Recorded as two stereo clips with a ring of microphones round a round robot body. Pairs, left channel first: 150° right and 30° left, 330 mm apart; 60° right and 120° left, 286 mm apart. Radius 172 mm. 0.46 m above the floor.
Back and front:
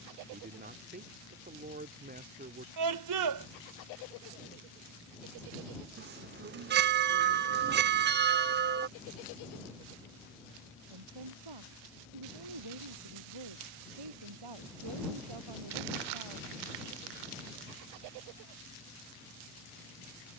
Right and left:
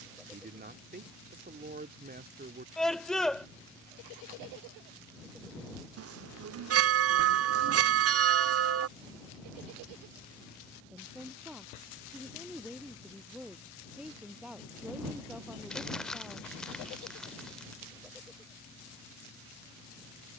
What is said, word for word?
He did not think that the Lord's master would... Artı! And from shock, he was only waiting for these words to phase things out, throwing himself on the wicked crowd.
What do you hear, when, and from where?
0.3 s a man speaking: 80° left
2.8 s a scream: 30° left
6.0 s a chime: 85° left
10.9 s a woman speaking: 35° left
15.7 s crumpling: 30° left